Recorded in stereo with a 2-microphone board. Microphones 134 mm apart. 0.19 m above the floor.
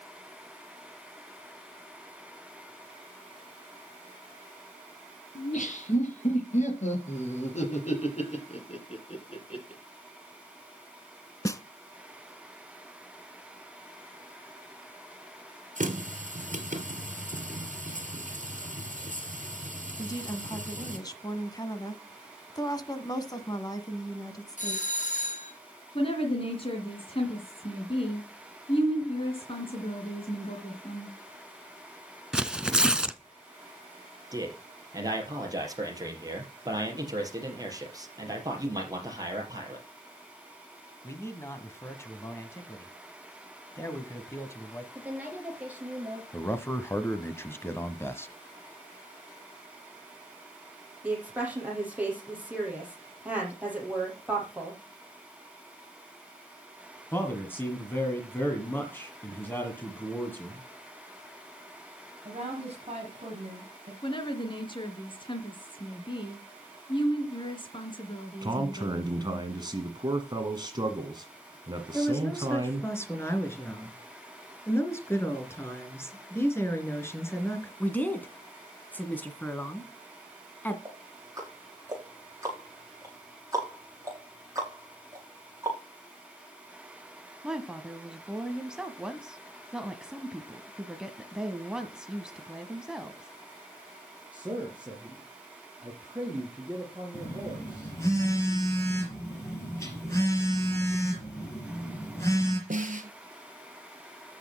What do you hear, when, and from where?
5.3 s laughter: 70° left (ahead or behind), 4 m; by 9.8 s 45° left (ahead or behind), 4.5 m
11.4 s a snare drum: 25° left (ahead or behind), 0.7 m
15.8 s a running tap: 70° right (ahead or behind), 2.5 m
20.0 s a woman speaking: 30° left (ahead or behind), 1.4 m
24.6 s a doorbell: 70° left (ahead or behind), 4 m
25.9 s a woman speaking: 45° left (ahead or behind), 2.5 m
32.3 s tearing paper: 5° right (ahead or behind), 0.7 m
34.3 s a man speaking: 25° right (ahead or behind), 4 m
41.0 s a man speaking: 20° left (ahead or behind), 1.6 m
45.0 s a woman speaking: 10° right (ahead or behind), 5 m
46.3 s a man speaking: 20° left (ahead or behind), 1.1 m
51.0 s a woman speaking: 10° right (ahead or behind), 5 m
57.1 s a man speaking: 15° left (ahead or behind), 1.9 m
62.2 s a woman speaking: 50° right (ahead or behind), 6.5 m
64.0 s a woman speaking: 40° left (ahead or behind), 2.5 m
68.4 s a man speaking: 35° right (ahead or behind), 1.4 m
71.9 s a woman speaking: 20° left (ahead or behind), 3 m
77.8 s a woman speaking: 15° left (ahead or behind), 1.9 m
80.8 s ticking: 25° right (ahead or behind), 7 m
87.4 s a woman speaking: 5° right (ahead or behind), 1.2 m
94.3 s a man speaking: 10° right (ahead or behind), 3.5 m
97.1 s a phone buzzing: 20° left (ahead or behind), 3.5 m
102.7 s a snare drum: 75° right (ahead or behind), 1.2 m